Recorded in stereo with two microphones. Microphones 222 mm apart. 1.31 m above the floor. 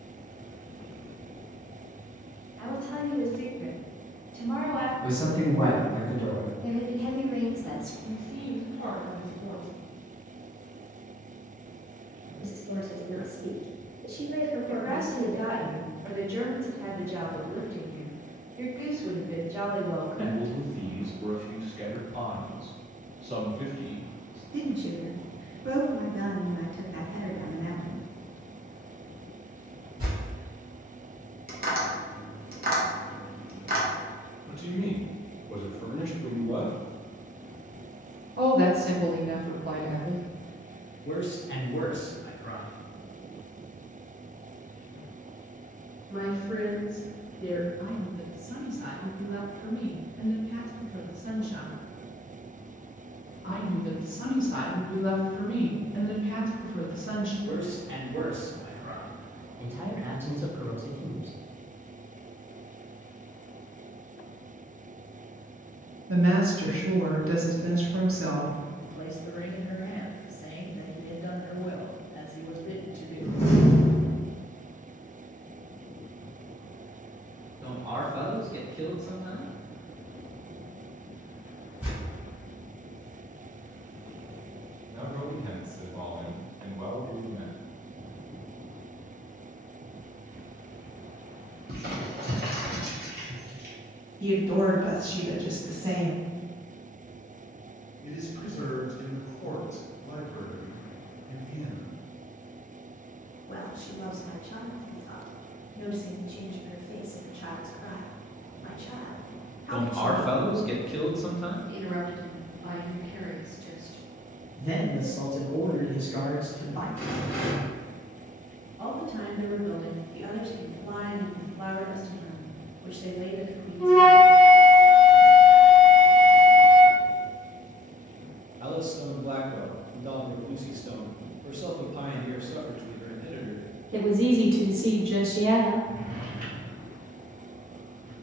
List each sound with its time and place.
2.6 s a woman speaking: 5° left (ahead or behind), 1.1 m
5.0 s a man speaking: 20° left (ahead or behind), 1.3 m
6.6 s a woman speaking: centre (ahead or behind), 1.3 m
8.0 s a woman speaking: 60° right (ahead or behind), 1.4 m
12.4 s a woman speaking: 50° right (ahead or behind), 0.9 m
14.7 s a woman speaking: 10° right (ahead or behind), 0.9 m
20.2 s a man speaking: 30° right (ahead or behind), 1.4 m
24.5 s a woman speaking: 55° right (ahead or behind), 0.8 m
30.0 s tearing paper: 20° right (ahead or behind), 1.2 m
31.5 s tapping: 45° right (ahead or behind), 0.7 m
34.5 s a man speaking: 15° left (ahead or behind), 1.1 m
38.4 s a woman speaking: 50° right (ahead or behind), 0.7 m
41.0 s a man speaking: 55° left (ahead or behind), 0.7 m
46.1 s a woman speaking: 40° left (ahead or behind), 1.0 m
47.8 s a woman speaking: 55° right (ahead or behind), 1.1 m
53.4 s a woman speaking: 60° left (ahead or behind), 1.2 m
57.4 s a man speaking: 60° right (ahead or behind), 1.3 m
59.6 s a man speaking: 10° right (ahead or behind), 0.6 m
66.1 s a woman speaking: 80° right, 0.7 m
68.8 s a man speaking: 60° left (ahead or behind), 0.6 m
73.2 s a door slam: 30° left (ahead or behind), 0.7 m
77.6 s a man speaking: 15° right (ahead or behind), 0.8 m
81.8 s tearing paper: 10° right (ahead or behind), 1.2 m
84.9 s a man speaking: 20° right (ahead or behind), 1.4 m
91.7 s crumpling: 45° right (ahead or behind), 0.9 m
94.2 s a woman speaking: 20° right (ahead or behind), 1.6 m
98.0 s a man speaking: 35° left (ahead or behind), 0.9 m
103.5 s a woman speaking: 45° left (ahead or behind), 1.3 m
109.7 s a man speaking: centre (ahead or behind), 0.6 m
111.7 s a woman speaking: 55° right (ahead or behind), 1.0 m
114.6 s a man speaking: 25° left (ahead or behind), 1.1 m
117.0 s a rattle: 5° left (ahead or behind), 1.0 m
118.8 s a woman speaking: 20° right (ahead or behind), 1.5 m
123.8 s a flute: 20° left (ahead or behind), 1.2 m
128.6 s a man speaking: 35° right (ahead or behind), 0.6 m
133.9 s a woman speaking: 65° right (ahead or behind), 0.8 m
135.9 s a drawer: 40° right (ahead or behind), 0.9 m